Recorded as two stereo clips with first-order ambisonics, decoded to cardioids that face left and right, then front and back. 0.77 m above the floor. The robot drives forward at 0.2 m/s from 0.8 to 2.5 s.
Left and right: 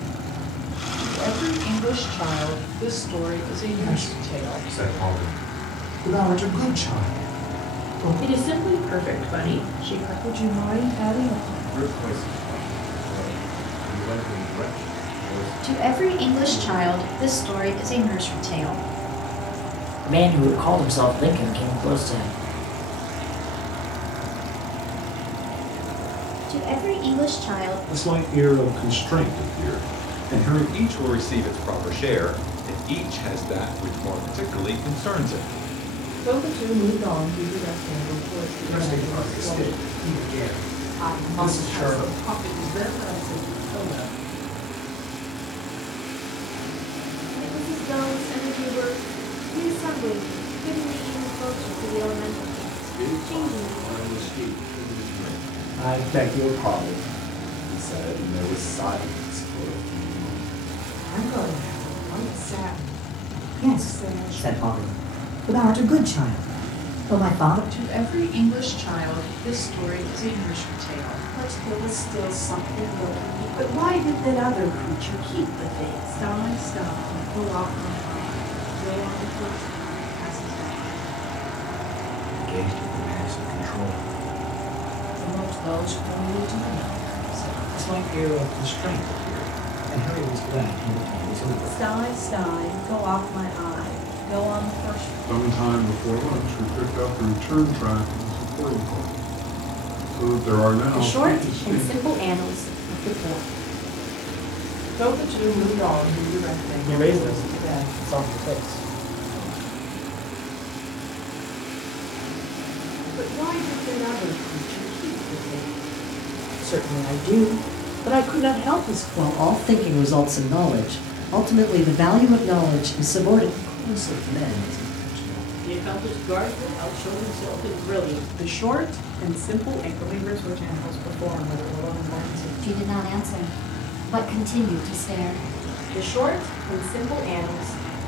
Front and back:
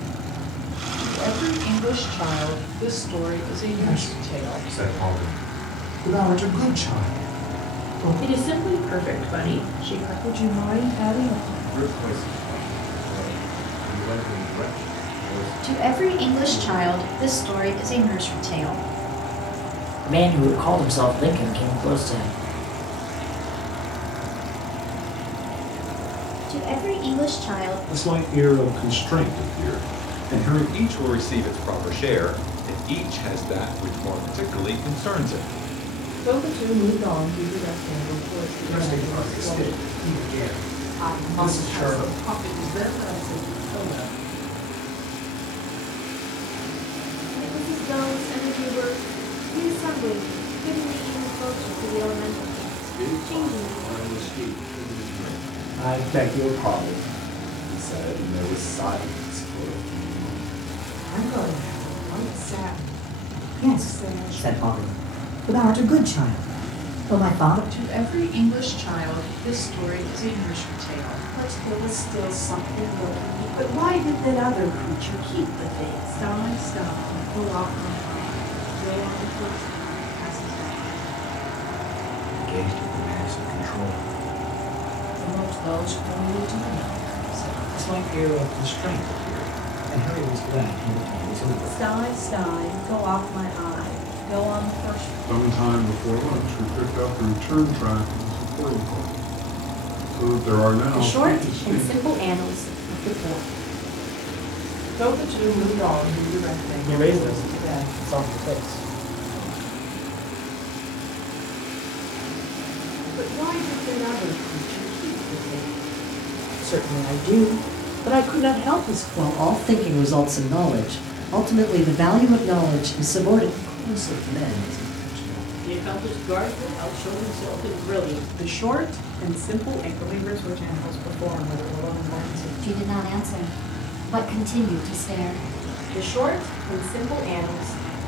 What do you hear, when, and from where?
1.0 s a woman speaking: 155° left, 1.5 m; by 4.7 s 160° left, 1.7 m
3.8 s a man speaking: 140° left, 1.5 m
8.2 s a woman speaking: 70° left, 0.7 m
10.2 s a woman speaking: 50° right, 0.6 m
11.6 s a man speaking: 165° left, 1.1 m
15.6 s a woman speaking: 175° left, 0.7 m
20.1 s a man speaking: 100° left, 1.1 m
26.5 s a woman speaking: 95° right, 1.0 m
27.9 s a man speaking: 5° right, 1.0 m
30.7 s a man speaking: 40° left, 0.5 m
36.2 s a woman speaking: 165° left, 1.8 m
38.7 s a man speaking: 140° left, 1.8 m
41.0 s a woman speaking: 150° right, 1.1 m
42.4 s a woman speaking: 150° right, 0.9 m
47.3 s a woman speaking: 15° right, 0.9 m
52.9 s a man speaking: 115° left, 0.7 m
55.8 s a man speaking: 140° left, 1.0 m
61.1 s a woman speaking: 140° right, 1.2 m
63.6 s a man speaking: 170° left, 1.6 m
67.7 s a woman speaking: 175° left, 1.9 m
71.3 s a woman speaking: 150° left, 1.4 m
73.5 s a woman speaking: 165° right, 1.4 m
76.0 s a woman speaking: 105° left, 1.4 m
82.3 s a man speaking: 25° right, 0.5 m
85.2 s a woman speaking: 20° left, 0.7 m
87.7 s a man speaking: 165° right, 1.5 m
91.7 s a woman speaking: 130° left, 2.0 m
95.3 s a man speaking: 160° right, 1.3 m
100.9 s a woman speaking: 165° right, 0.6 m
105.0 s a woman speaking: 130° left, 1.5 m
106.9 s a man speaking: 150° left, 1.1 m
113.2 s a woman speaking: 150° left, 1.2 m
116.6 s a woman speaking: 165° left, 1.6 m
119.2 s a man speaking: 110° left, 0.6 m
123.6 s a man speaking: 100° left, 1.0 m
125.6 s a man speaking: 15° left, 1.1 m
128.4 s a woman speaking: 105° left, 0.7 m
130.0 s a man speaking: 40° left, 0.6 m
132.6 s a woman speaking: 100° left, 1.1 m
135.9 s a woman speaking: 125° left, 1.8 m